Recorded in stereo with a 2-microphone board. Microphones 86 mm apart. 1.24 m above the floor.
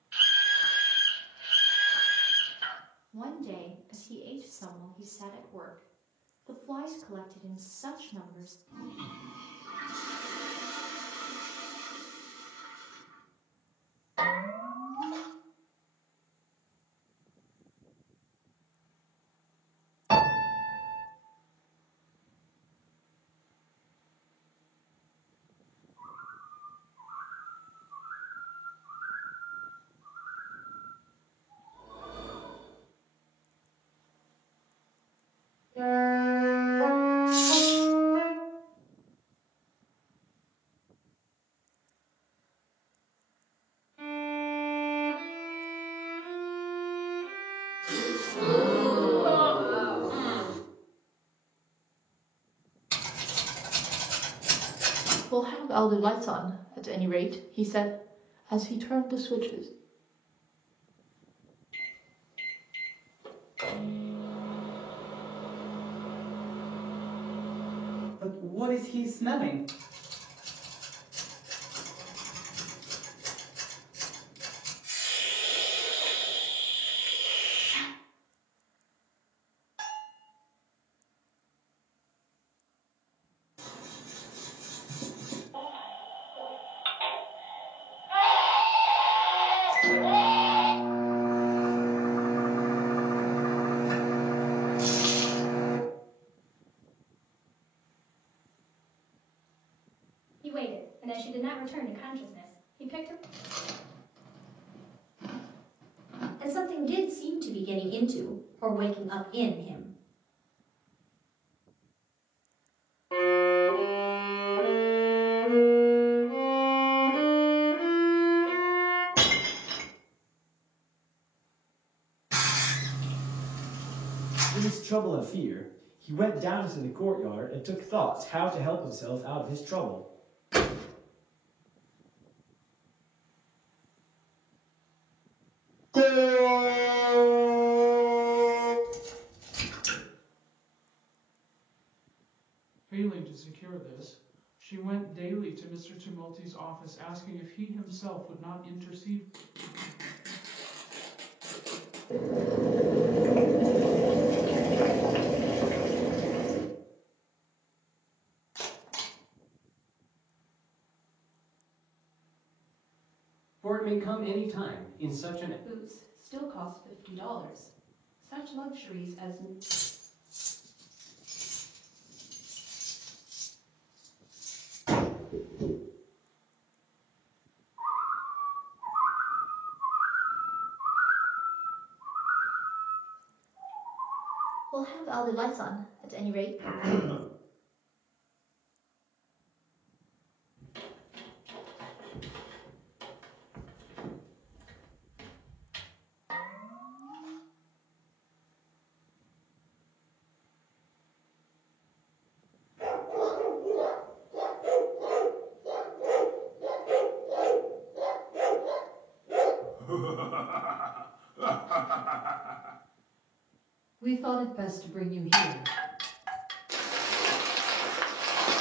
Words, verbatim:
One day, as he ate summal, he sat at work. The flies collected in such numbers "We'll have all the lights on, at any rate," he said, as he turned the switches. But what is he smelling? He waited, and as she did not return to consciousness, he picked her... And something did seem to be getting into, or waking up in him. In his trouble and fear, he went down into the courtyard and took thought how to help himself out of his trouble. Failing to secure this, she went daily to Mister Tumulty's office asking if he himself would not intercede. For it may come any time in such an... Boots still cost fifty dollars. Such luxuries as... We'll have all the lights on, at any rate. We thought it best to bring you here.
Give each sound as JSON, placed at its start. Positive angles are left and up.
{"t": 0.1, "sound": "a scream", "side_deg": -20, "distance_m": 0.6}
{"t": 3.1, "sound": "a woman speaking", "side_deg": -50, "distance_m": 0.7}
{"t": 8.7, "sound": "a toilet flushing", "side_deg": -25, "distance_m": 1.0}
{"t": 14.2, "sound": "a bell", "side_deg": -45, "distance_m": 1.6}
{"t": 20.1, "sound": "a piano", "side_deg": -55, "distance_m": 1.1}
{"t": 26.0, "sound": "a bird", "side_deg": -50, "distance_m": 0.9}
{"t": 31.7, "sound": "a whoosh", "side_deg": -65, "distance_m": 1.6}
{"t": 35.8, "sound": "a flute", "side_deg": -45, "distance_m": 1.6}
{"t": 37.3, "sound": "a dropped coin", "side_deg": -55, "distance_m": 1.7}
{"t": 44.0, "sound": "a violin", "side_deg": -5, "distance_m": 1.1}
{"t": 47.9, "sound": "a gasp", "side_deg": -75, "distance_m": 1.4}
{"t": 52.9, "sound": "scissors", "side_deg": 20, "distance_m": 1.0}
{"t": 55.3, "sound": "a woman speaking", "side_deg": 5, "distance_m": 0.5}
{"t": 61.7, "sound": "a microwave", "side_deg": 55, "distance_m": 0.5}
{"t": 68.2, "sound": "a man speaking", "side_deg": -75, "distance_m": 0.9}
{"t": 69.7, "sound": "scissors", "side_deg": -50, "distance_m": 1.6}
{"t": 74.9, "sound": "a hiss", "side_deg": -30, "distance_m": 1.0}
{"t": 79.8, "sound": "a bell", "side_deg": -65, "distance_m": 0.7}
{"t": 83.6, "sound": "scissors", "side_deg": -35, "distance_m": 0.6}
{"t": 85.5, "sound": "a baby crying", "side_deg": -30, "distance_m": 1.2}
{"t": 89.7, "sound": "a microwave", "side_deg": 45, "distance_m": 0.5}
{"t": 94.8, "sound": "a dropped coin", "side_deg": -25, "distance_m": 0.5}
{"t": 100.4, "sound": "a woman speaking", "side_deg": 10, "distance_m": 1.2}
{"t": 103.2, "sound": "chewing", "side_deg": -5, "distance_m": 0.6}
{"t": 106.4, "sound": "a woman speaking", "side_deg": -65, "distance_m": 1.4}
{"t": 113.1, "sound": "a violin", "side_deg": 70, "distance_m": 0.5}
{"t": 119.2, "sound": "breaking glass", "side_deg": -30, "distance_m": 0.6}
{"t": 122.3, "sound": "a hiss", "side_deg": -35, "distance_m": 1.1}
{"t": 124.5, "sound": "a man speaking", "side_deg": -30, "distance_m": 0.9}
{"t": 130.5, "sound": "a whoosh", "side_deg": 0, "distance_m": 1.0}
{"t": 135.9, "sound": "a shout", "side_deg": -30, "distance_m": 1.0}
{"t": 138.8, "sound": "a crack", "side_deg": -75, "distance_m": 1.4}
{"t": 142.9, "sound": "a woman speaking", "side_deg": -5, "distance_m": 0.9}
{"t": 149.3, "sound": "tearing paper", "side_deg": -45, "distance_m": 0.7}
{"t": 152.1, "sound": "boiling", "side_deg": 30, "distance_m": 0.7}
{"t": 158.6, "sound": "a camera shutter", "side_deg": 25, "distance_m": 0.7}
{"t": 163.6, "sound": "a man speaking", "side_deg": 25, "distance_m": 1.2}
{"t": 165.6, "sound": "a woman speaking", "side_deg": -70, "distance_m": 1.3}
{"t": 169.6, "sound": "keys jangling", "side_deg": -55, "distance_m": 1.2}
{"t": 174.9, "sound": "breathing", "side_deg": -50, "distance_m": 1.5}
{"t": 177.8, "sound": "a bird", "side_deg": -45, "distance_m": 1.1}
{"t": 184.7, "sound": "a woman speaking", "side_deg": 20, "distance_m": 0.7}
{"t": 186.6, "sound": "a cough", "side_deg": -55, "distance_m": 1.3}
{"t": 190.6, "sound": "a squeak", "side_deg": -25, "distance_m": 0.8}
{"t": 196.3, "sound": "a bell", "side_deg": -30, "distance_m": 0.7}
{"t": 202.8, "sound": "a dog barking", "side_deg": -50, "distance_m": 1.3}
{"t": 209.6, "sound": "laughter", "side_deg": -65, "distance_m": 0.7}
{"t": 214.0, "sound": "a woman speaking", "side_deg": -15, "distance_m": 1.1}
{"t": 215.3, "sound": "a chime", "side_deg": 10, "distance_m": 1.0}
{"t": 216.7, "sound": "crumpling", "side_deg": -40, "distance_m": 0.6}